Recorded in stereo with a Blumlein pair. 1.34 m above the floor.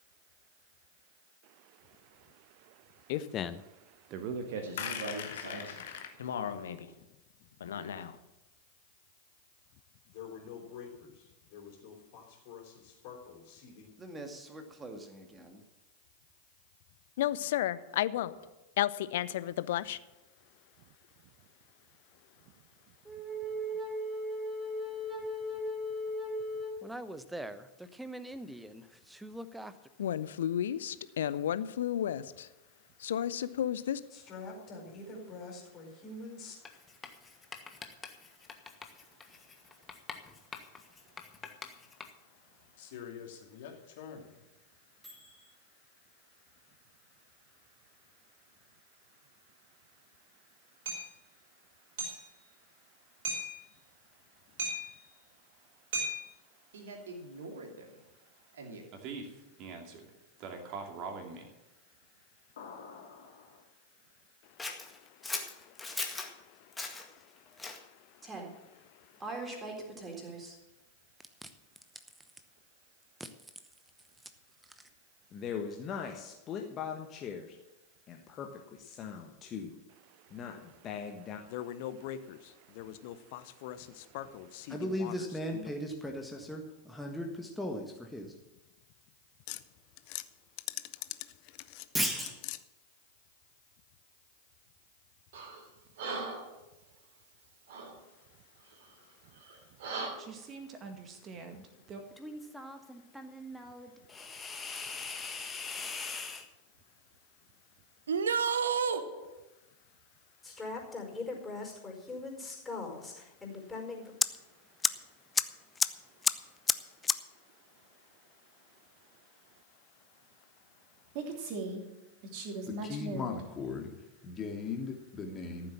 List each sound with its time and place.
3.1 s a man speaking: 50° left, 1.0 m; by 5.8 s 70° right, 3 m
4.8 s a rattle: 60° left, 1.6 m
6.2 s a man speaking: 65° left, 1.1 m
10.1 s a man speaking: 50° left, 4 m
14.0 s a man speaking: 15° right, 2.0 m
17.2 s a woman speaking: 55° left, 0.6 m
23.1 s a flute: 10° right, 2.5 m
26.8 s a man speaking: 5° right, 0.9 m
30.0 s a woman speaking: 65° left, 0.6 m
34.1 s a woman speaking: 35° left, 4.5 m
36.6 s writing: 15° left, 1.3 m
42.8 s a man speaking: 55° left, 3 m
45.0 s a microwave: 5° right, 4 m
50.9 s hammering: 60° right, 4.5 m
56.7 s a man speaking: 60° right, 2.5 m
58.9 s a man speaking: 40° right, 2.5 m
62.6 s an explosion: 65° left, 3 m
64.6 s scissors: 5° left, 1.9 m
68.2 s a woman speaking: 20° right, 4 m
71.2 s chewing: 10° right, 0.9 m
75.3 s a man speaking: 30° left, 1.3 m
81.5 s a man speaking: 50° left, 1.0 m
84.7 s a man speaking: straight ahead, 1.7 m
89.5 s tapping: 45° left, 0.6 m
92.0 s a clunk: 5° right, 2 m
95.3 s breathing: 55° right, 3 m
100.2 s a woman speaking: 30° right, 2 m
102.1 s a woman speaking: 5° right, 1.9 m
104.1 s a hiss: 15° left, 1.4 m
108.1 s a shout: 65° right, 1.1 m
110.4 s a woman speaking: 10° left, 5 m
114.2 s ticking: 15° left, 0.5 m
121.2 s a woman speaking: 45° right, 3 m
122.7 s a man speaking: 20° left, 2.5 m